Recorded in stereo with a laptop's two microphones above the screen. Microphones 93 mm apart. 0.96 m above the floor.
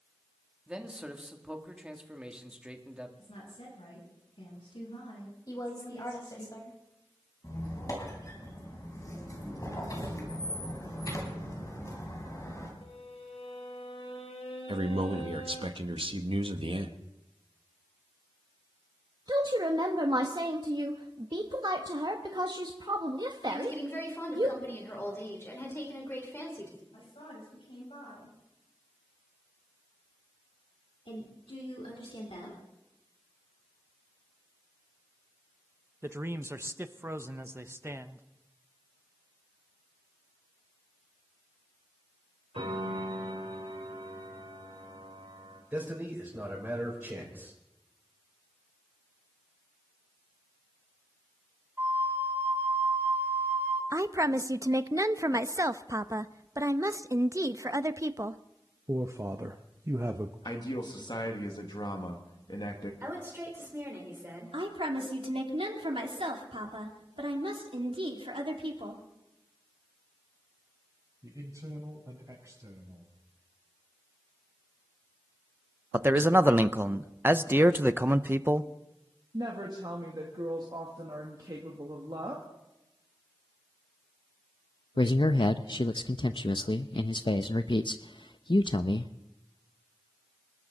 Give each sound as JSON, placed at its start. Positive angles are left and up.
{"t": 0.7, "sound": "a man speaking", "side_deg": -10, "distance_m": 2.5}
{"t": 3.2, "sound": "a woman speaking", "side_deg": 85, "distance_m": 9.5}
{"t": 5.5, "sound": "a woman speaking", "side_deg": 40, "distance_m": 5.0}
{"t": 7.4, "sound": "a squeak", "side_deg": 35, "distance_m": 3.0}
{"t": 12.8, "sound": "a violin", "side_deg": 85, "distance_m": 2.5}
{"t": 14.7, "sound": "a man speaking", "side_deg": -70, "distance_m": 1.0}
{"t": 19.3, "sound": "a woman speaking", "side_deg": -50, "distance_m": 1.2}
{"t": 23.5, "sound": "a woman speaking", "side_deg": 25, "distance_m": 3.0}
{"t": 26.9, "sound": "a woman speaking", "side_deg": 80, "distance_m": 7.5}
{"t": 31.1, "sound": "a woman speaking", "side_deg": 75, "distance_m": 3.0}
{"t": 36.0, "sound": "a man speaking", "side_deg": -25, "distance_m": 0.9}
{"t": 42.5, "sound": "a piano", "side_deg": -70, "distance_m": 3.5}
{"t": 45.7, "sound": "a man speaking", "side_deg": -20, "distance_m": 5.0}
{"t": 51.8, "sound": "a flute", "side_deg": -25, "distance_m": 1.4}
{"t": 53.9, "sound": "a woman speaking", "side_deg": -35, "distance_m": 0.7}
{"t": 58.9, "sound": "a man speaking", "side_deg": -30, "distance_m": 0.8}
{"t": 60.5, "sound": "a man speaking", "side_deg": 50, "distance_m": 1.8}
{"t": 63.0, "sound": "a woman speaking", "side_deg": -25, "distance_m": 3.5}
{"t": 64.5, "sound": "a woman speaking", "side_deg": -70, "distance_m": 2.5}
{"t": 71.2, "sound": "a man speaking", "side_deg": -35, "distance_m": 5.0}
{"t": 75.9, "sound": "a man speaking", "side_deg": -25, "distance_m": 0.6}
{"t": 79.3, "sound": "a woman speaking", "side_deg": -50, "distance_m": 1.7}
{"t": 85.0, "sound": "a man speaking", "side_deg": 60, "distance_m": 0.6}